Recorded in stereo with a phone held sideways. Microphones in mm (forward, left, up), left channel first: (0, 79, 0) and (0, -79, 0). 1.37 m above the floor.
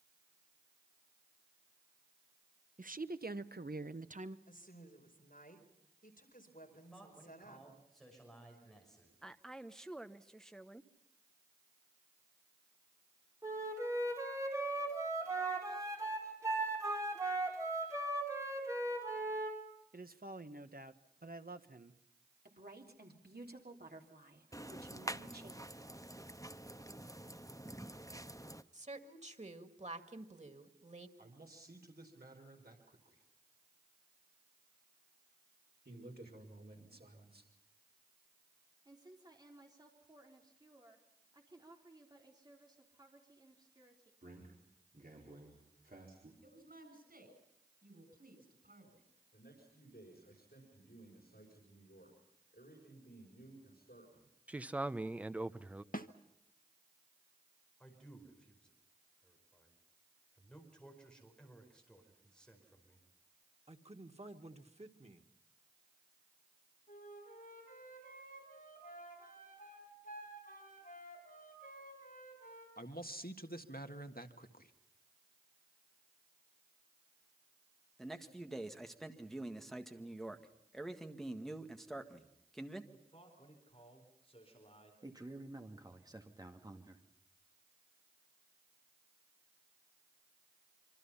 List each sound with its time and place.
2.8 s a woman speaking: 55° right (ahead or behind), 1.3 m; by 4.4 s 45° right (ahead or behind), 1.0 m
4.5 s a woman speaking: 60° left (ahead or behind), 5 m
6.7 s a man speaking: centre (ahead or behind), 6 m
9.2 s a woman speaking: 5° left (ahead or behind), 1.1 m
13.4 s a flute: 20° right (ahead or behind), 4.5 m
19.9 s a man speaking: 65° right (ahead or behind), 1.4 m
22.4 s a woman speaking: 75° right (ahead or behind), 3.5 m
24.5 s ticking: 20° left (ahead or behind), 0.7 m
28.7 s a woman speaking: 45° right (ahead or behind), 2 m
31.2 s a man speaking: 75° right (ahead or behind), 4 m
35.9 s a man speaking: 85° right, 6 m
38.9 s a woman speaking: 25° right (ahead or behind), 4.5 m
44.2 s a man speaking: 65° right (ahead or behind), 4.5 m
46.4 s a woman speaking: 70° right (ahead or behind), 7.5 m
49.3 s a man speaking: 70° left (ahead or behind), 6.5 m
54.5 s a man speaking: 10° right (ahead or behind), 0.8 m
55.9 s a snare drum: 60° left (ahead or behind), 1.0 m
57.8 s a man speaking: 5° left (ahead or behind), 5 m
63.7 s a man speaking: 40° right (ahead or behind), 1.6 m
66.9 s a flute: 55° left (ahead or behind), 7.5 m
72.8 s a man speaking: 65° left (ahead or behind), 1.6 m
78.0 s a man speaking: centre (ahead or behind), 1.8 m
82.9 s a man speaking: 35° left (ahead or behind), 4.5 m
85.0 s a man speaking: 25° right (ahead or behind), 1.9 m